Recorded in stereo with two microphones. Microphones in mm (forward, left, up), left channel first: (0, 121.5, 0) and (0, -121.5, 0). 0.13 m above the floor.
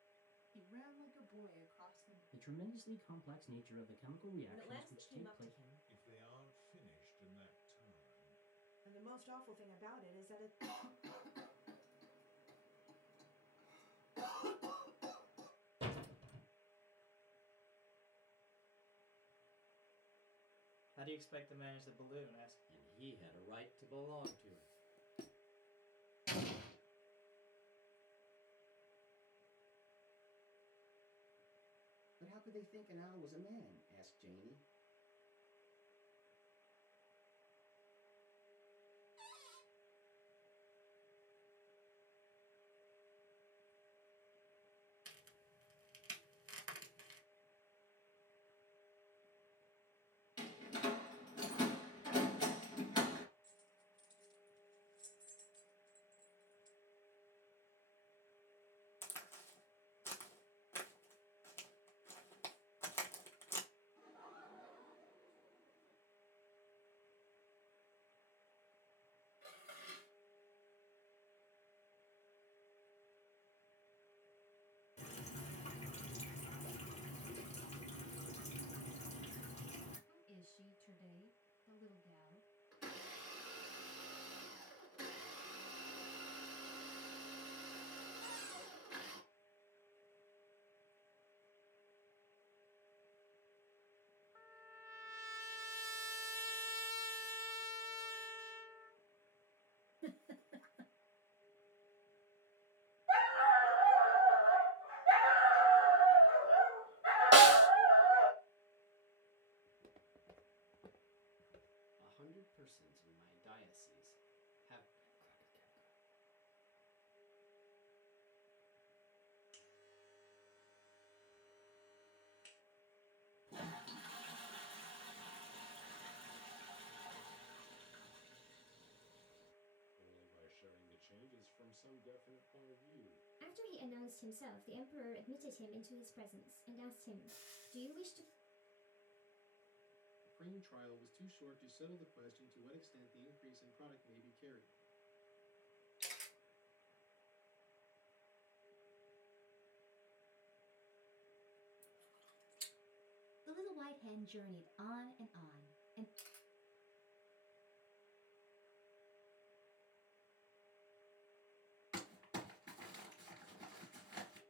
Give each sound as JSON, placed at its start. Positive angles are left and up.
{"t": 0.5, "sound": "a woman speaking", "side_deg": 5, "distance_m": 1.5}
{"t": 2.3, "sound": "a man speaking", "side_deg": 20, "distance_m": 1.6}
{"t": 4.5, "sound": "a woman speaking", "side_deg": 5, "distance_m": 2.0}
{"t": 5.9, "sound": "a man speaking", "side_deg": -25, "distance_m": 2.0}
{"t": 8.8, "sound": "a woman speaking", "side_deg": -30, "distance_m": 1.2}
{"t": 10.6, "sound": "a cough", "side_deg": 15, "distance_m": 1.3}
{"t": 15.8, "sound": "a door slam", "side_deg": -25, "distance_m": 1.9}
{"t": 21.0, "sound": "a man speaking", "side_deg": 20, "distance_m": 1.2}
{"t": 22.7, "sound": "a man speaking", "side_deg": -30, "distance_m": 1.2}
{"t": 24.2, "sound": "a squeak", "side_deg": 40, "distance_m": 0.6}
{"t": 26.3, "sound": "an explosion", "side_deg": 40, "distance_m": 0.9}
{"t": 32.2, "sound": "a man speaking", "side_deg": -25, "distance_m": 1.8}
{"t": 39.2, "sound": "a cupboard door", "side_deg": 0, "distance_m": 1.5}
{"t": 45.0, "sound": "a crack", "side_deg": -65, "distance_m": 0.9}
{"t": 50.4, "sound": "a door slam", "side_deg": 15, "distance_m": 1.5}
{"t": 53.4, "sound": "keys jangling", "side_deg": 20, "distance_m": 1.4}
{"t": 59.0, "sound": "a crack", "side_deg": 10, "distance_m": 0.9}
{"t": 64.0, "sound": "laughter", "side_deg": -5, "distance_m": 1.0}
{"t": 69.4, "sound": "dishes clattering", "side_deg": 45, "distance_m": 1.0}
{"t": 75.0, "sound": "dripping", "side_deg": 30, "distance_m": 1.2}
{"t": 80.1, "sound": "a woman speaking", "side_deg": 10, "distance_m": 2.0}
{"t": 82.7, "sound": "a blender", "side_deg": 0, "distance_m": 1.8}
{"t": 88.2, "sound": "a cupboard door", "side_deg": 20, "distance_m": 1.3}
{"t": 94.3, "sound": "a trumpet", "side_deg": -15, "distance_m": 0.8}
{"t": 100.0, "sound": "a giggle", "side_deg": -55, "distance_m": 1.0}
{"t": 103.1, "sound": "a dog barking", "side_deg": -25, "distance_m": 1.4}
{"t": 107.3, "sound": "a snare drum", "side_deg": -50, "distance_m": 0.9}
{"t": 109.7, "sound": "footsteps", "side_deg": -40, "distance_m": 0.7}
{"t": 112.0, "sound": "a man speaking", "side_deg": -30, "distance_m": 1.3}
{"t": 115.0, "sound": "whispering", "side_deg": -30, "distance_m": 1.7}
{"t": 119.5, "sound": "a buzzer", "side_deg": 65, "distance_m": 0.5}
{"t": 123.5, "sound": "a toilet flushing", "side_deg": -25, "distance_m": 0.6}
{"t": 130.0, "sound": "a man speaking", "side_deg": -25, "distance_m": 1.9}
{"t": 133.4, "sound": "a woman speaking", "side_deg": 5, "distance_m": 2.0}
{"t": 137.3, "sound": "frying", "side_deg": -5, "distance_m": 2.0}
{"t": 140.2, "sound": "a man speaking", "side_deg": -5, "distance_m": 1.4}
{"t": 146.0, "sound": "a camera shutter", "side_deg": 0, "distance_m": 0.9}
{"t": 151.8, "sound": "chewing", "side_deg": -35, "distance_m": 1.3}
{"t": 153.5, "sound": "a woman speaking", "side_deg": -40, "distance_m": 1.4}
{"t": 156.2, "sound": "a camera shutter", "side_deg": 10, "distance_m": 0.7}
{"t": 161.9, "sound": "crumpling", "side_deg": -15, "distance_m": 2.0}